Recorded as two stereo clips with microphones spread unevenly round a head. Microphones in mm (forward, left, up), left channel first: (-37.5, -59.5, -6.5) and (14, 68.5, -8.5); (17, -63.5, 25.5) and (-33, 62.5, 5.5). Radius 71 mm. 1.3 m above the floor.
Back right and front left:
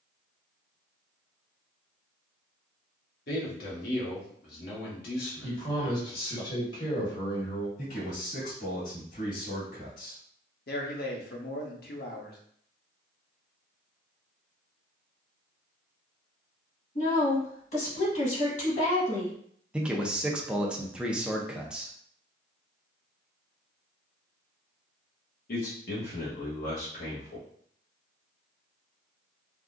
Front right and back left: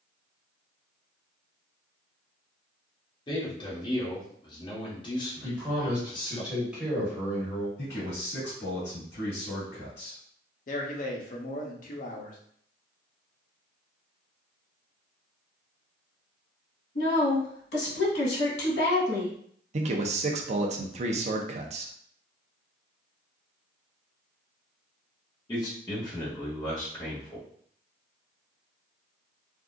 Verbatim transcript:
Fate of Delville was no He inducement for him to promised to stop. take care of her and her I think it was six bullets and three sword cuts. There he lay for more than two hours. No, the splinters hurt too badly. I think it was six bullets and three sword cuts. It's infinitely less painful.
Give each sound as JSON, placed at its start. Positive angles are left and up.
{"t": 3.3, "sound": "a man speaking", "azimuth_deg": -125, "distance_m": 1.4}
{"t": 5.4, "sound": "a man speaking", "azimuth_deg": -170, "distance_m": 1.4}
{"t": 7.8, "sound": "a man speaking", "azimuth_deg": -75, "distance_m": 2.0}
{"t": 10.7, "sound": "a man speaking", "azimuth_deg": -95, "distance_m": 0.8}
{"t": 16.9, "sound": "a woman speaking", "azimuth_deg": -70, "distance_m": 1.4}
{"t": 19.7, "sound": "a man speaking", "azimuth_deg": 150, "distance_m": 0.6}
{"t": 25.5, "sound": "a man speaking", "azimuth_deg": -130, "distance_m": 1.0}